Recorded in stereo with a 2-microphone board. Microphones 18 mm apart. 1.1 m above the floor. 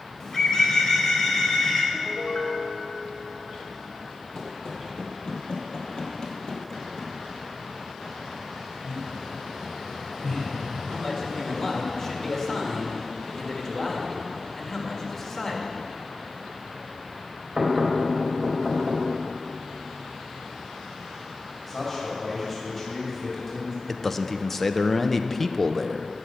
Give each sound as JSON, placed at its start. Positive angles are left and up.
{"t": 0.2, "sound": "a bird", "side_deg": 35, "distance_m": 2.5}
{"t": 1.9, "sound": "a piano", "side_deg": 60, "distance_m": 1.5}
{"t": 4.3, "sound": "running footsteps", "side_deg": 45, "distance_m": 2.0}
{"t": 8.8, "sound": "laughter", "side_deg": 80, "distance_m": 2.5}
{"t": 10.9, "sound": "a man speaking", "side_deg": 30, "distance_m": 1.8}
{"t": 17.6, "sound": "knocking", "side_deg": -25, "distance_m": 3.5}
{"t": 21.7, "sound": "a man speaking", "side_deg": 30, "distance_m": 2.0}
{"t": 23.9, "sound": "a man speaking", "side_deg": 15, "distance_m": 0.5}